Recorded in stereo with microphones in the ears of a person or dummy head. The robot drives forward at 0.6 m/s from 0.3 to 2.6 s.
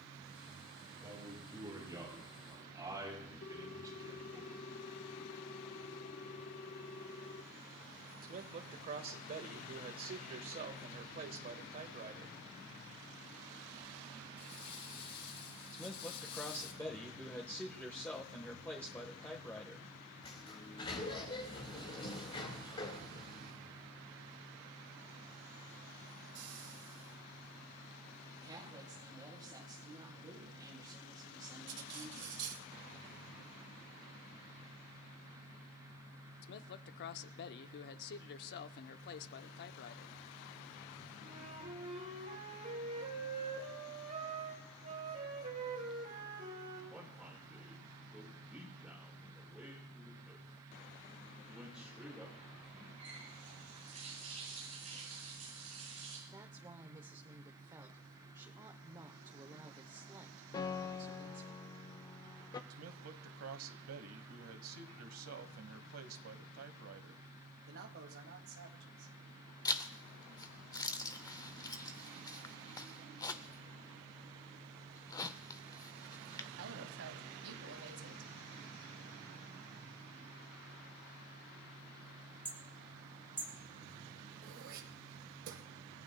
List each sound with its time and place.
1.0 s a man speaking: 20° right (ahead or behind), 7 m; by 4.4 s 15° right (ahead or behind), 8 m
3.4 s a ringtone: 50° left (ahead or behind), 1.5 m
8.2 s a man speaking: 40° right (ahead or behind), 1.6 m
14.4 s crumpling: 60° left (ahead or behind), 4.5 m
15.7 s a man speaking: 10° left (ahead or behind), 1.3 m
20.2 s a sliding door: 30° left (ahead or behind), 2.5 m
26.4 s frying: 85° right, 4.5 m
28.3 s a woman speaking: 20° right (ahead or behind), 7.5 m
31.7 s cutlery clinking: 40° right (ahead or behind), 1.7 m
36.4 s a man speaking: 60° left (ahead or behind), 0.7 m
41.2 s a flute: 40° right (ahead or behind), 3.5 m
46.9 s a man speaking: 5° right (ahead or behind), 6.5 m
53.0 s a running tap: 40° right (ahead or behind), 9 m
56.3 s a woman speaking: 15° right (ahead or behind), 0.8 m
60.5 s a piano: 25° left (ahead or behind), 0.5 m
62.7 s a man speaking: 80° right, 1.2 m
67.7 s a man speaking: 65° right (ahead or behind), 2 m
69.7 s a zipper: 20° left (ahead or behind), 0.6 m
76.6 s a woman speaking: 80° right, 2 m
82.5 s hammering: 10° right (ahead or behind), 2.5 m
84.4 s throat clearing: 75° right (ahead or behind), 1.5 m